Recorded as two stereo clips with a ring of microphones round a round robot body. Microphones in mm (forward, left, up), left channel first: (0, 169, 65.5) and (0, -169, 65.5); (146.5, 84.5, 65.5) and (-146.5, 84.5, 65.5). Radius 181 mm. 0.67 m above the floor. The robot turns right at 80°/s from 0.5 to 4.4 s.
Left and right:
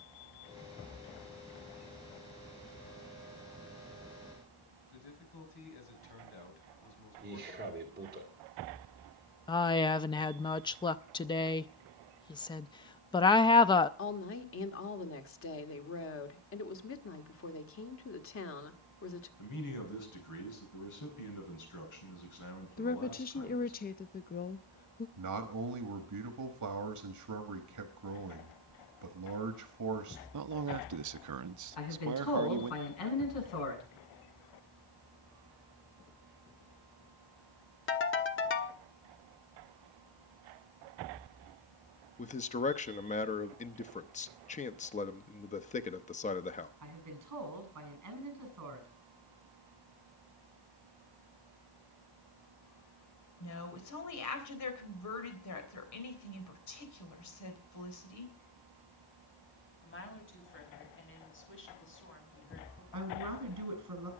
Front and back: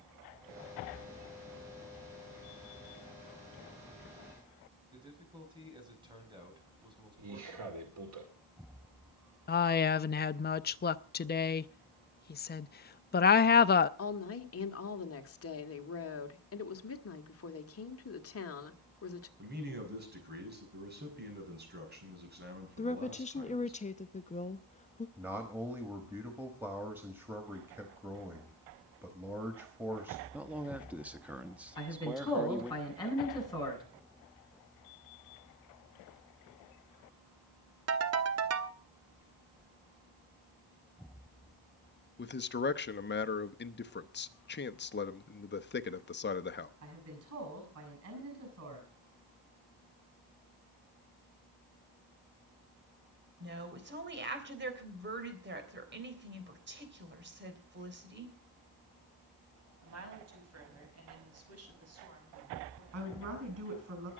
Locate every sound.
4.9 s a man speaking: 105° left, 5 m
7.2 s a man speaking: 150° right, 2.5 m
9.5 s a woman speaking: 25° left, 0.6 m
14.0 s a woman speaking: 40° left, 1.7 m
19.4 s a man speaking: 125° left, 5.5 m
22.8 s a woman speaking: 50° left, 0.8 m
25.2 s a man speaking: 100° right, 1.5 m
30.3 s a man speaking: 95° right, 0.8 m
31.8 s a man speaking: 75° left, 9 m
37.9 s a ringtone: 145° left, 1.4 m
42.2 s a man speaking: 30° left, 1.0 m
46.8 s a man speaking: 135° right, 6.5 m
53.4 s a woman speaking: 130° left, 3.5 m
59.8 s a woman speaking: 145° left, 6 m
62.9 s a woman speaking: 130° right, 5.5 m